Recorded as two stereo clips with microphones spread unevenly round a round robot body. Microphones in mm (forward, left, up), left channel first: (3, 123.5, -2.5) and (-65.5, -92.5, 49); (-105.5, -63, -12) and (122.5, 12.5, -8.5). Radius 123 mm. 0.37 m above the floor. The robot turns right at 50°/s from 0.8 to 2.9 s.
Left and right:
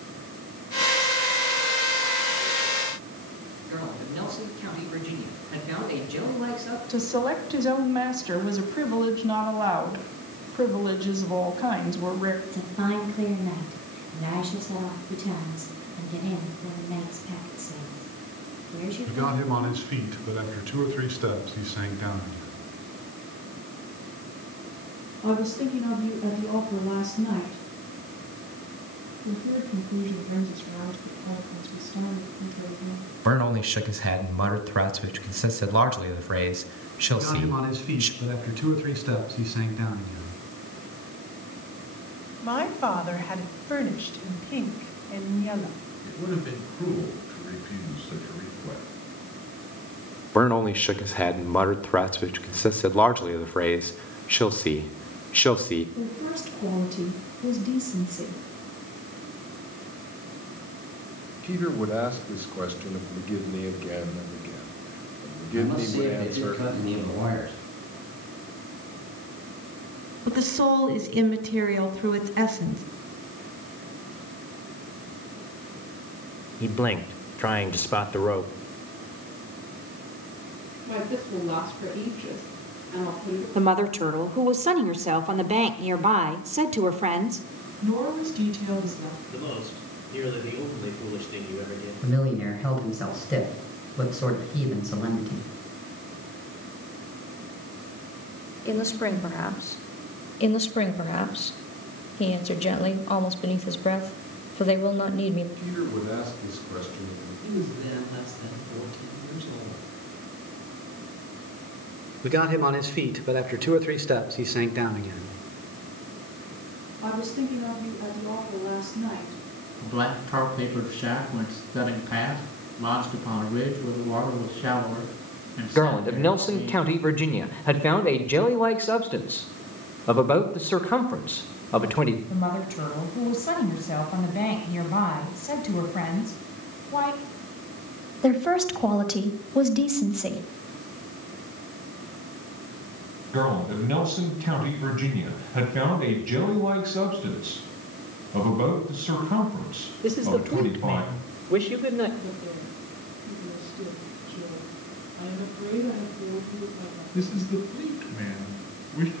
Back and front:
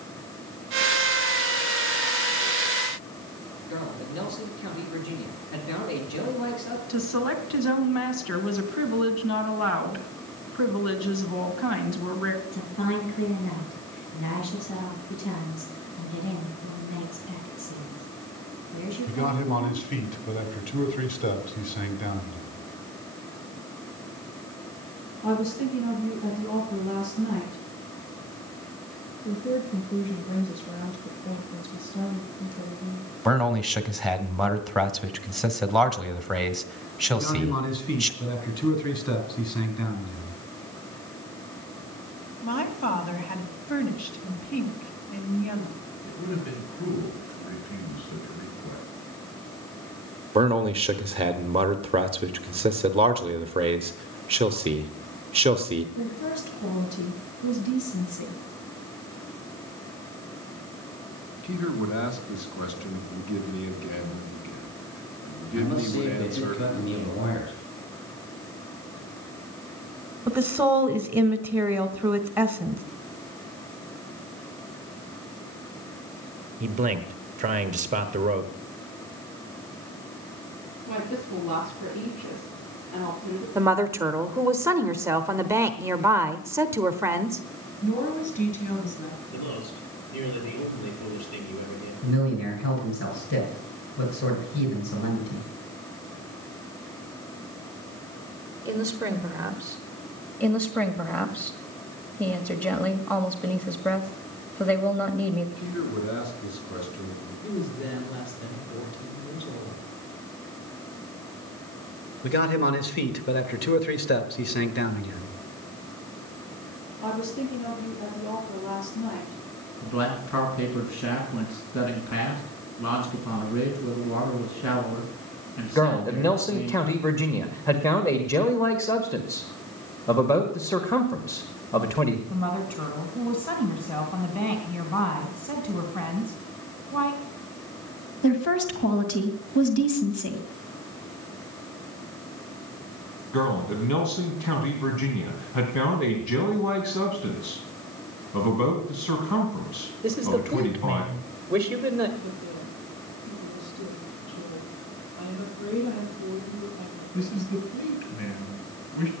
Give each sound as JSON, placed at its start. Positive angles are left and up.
{"t": 3.7, "sound": "a man speaking", "azimuth_deg": -135, "distance_m": 6.0}
{"t": 6.9, "sound": "a woman speaking", "azimuth_deg": 175, "distance_m": 2.5}
{"t": 12.4, "sound": "a woman speaking", "azimuth_deg": -175, "distance_m": 6.5}
{"t": 19.1, "sound": "a man speaking", "azimuth_deg": -115, "distance_m": 2.5}
{"t": 25.2, "sound": "a woman speaking", "azimuth_deg": -170, "distance_m": 8.5}
{"t": 29.2, "sound": "a woman speaking", "azimuth_deg": -95, "distance_m": 7.0}
{"t": 33.2, "sound": "a man speaking", "azimuth_deg": -75, "distance_m": 1.5}
{"t": 37.1, "sound": "a man speaking", "azimuth_deg": -90, "distance_m": 3.0}
{"t": 42.4, "sound": "a woman speaking", "azimuth_deg": 145, "distance_m": 2.0}
{"t": 46.0, "sound": "a man speaking", "azimuth_deg": 160, "distance_m": 5.5}
{"t": 50.4, "sound": "a man speaking", "azimuth_deg": 40, "distance_m": 0.9}
{"t": 56.0, "sound": "a woman speaking", "azimuth_deg": -165, "distance_m": 6.0}
{"t": 61.4, "sound": "a man speaking", "azimuth_deg": 165, "distance_m": 2.5}
{"t": 65.5, "sound": "a man speaking", "azimuth_deg": -125, "distance_m": 3.0}
{"t": 70.3, "sound": "a woman speaking", "azimuth_deg": -60, "distance_m": 1.4}
{"t": 76.6, "sound": "a man speaking", "azimuth_deg": 30, "distance_m": 1.0}
{"t": 80.9, "sound": "a woman speaking", "azimuth_deg": -145, "distance_m": 8.0}
{"t": 83.5, "sound": "a woman speaking", "azimuth_deg": -50, "distance_m": 1.0}
{"t": 87.8, "sound": "a woman speaking", "azimuth_deg": -100, "distance_m": 5.0}
{"t": 89.3, "sound": "a man speaking", "azimuth_deg": 175, "distance_m": 7.0}
{"t": 92.0, "sound": "a man speaking", "azimuth_deg": 165, "distance_m": 6.0}
{"t": 98.7, "sound": "a woman speaking", "azimuth_deg": 85, "distance_m": 1.3}
{"t": 100.4, "sound": "a woman speaking", "azimuth_deg": 115, "distance_m": 1.5}
{"t": 105.6, "sound": "a man speaking", "azimuth_deg": -135, "distance_m": 5.0}
{"t": 107.4, "sound": "a woman speaking", "azimuth_deg": -120, "distance_m": 5.5}
{"t": 112.2, "sound": "a man speaking", "azimuth_deg": -155, "distance_m": 1.3}
{"t": 117.0, "sound": "a woman speaking", "azimuth_deg": -135, "distance_m": 8.0}
{"t": 119.8, "sound": "a man speaking", "azimuth_deg": 180, "distance_m": 3.5}
{"t": 125.8, "sound": "a man speaking", "azimuth_deg": 130, "distance_m": 1.3}
{"t": 132.3, "sound": "a woman speaking", "azimuth_deg": 130, "distance_m": 2.0}
{"t": 138.2, "sound": "a woman speaking", "azimuth_deg": 160, "distance_m": 2.5}
{"t": 143.3, "sound": "a man speaking", "azimuth_deg": -165, "distance_m": 3.0}
{"t": 150.0, "sound": "a man speaking", "azimuth_deg": -55, "distance_m": 1.1}
{"t": 152.2, "sound": "a woman speaking", "azimuth_deg": -145, "distance_m": 9.0}
{"t": 157.1, "sound": "a man speaking", "azimuth_deg": 160, "distance_m": 6.5}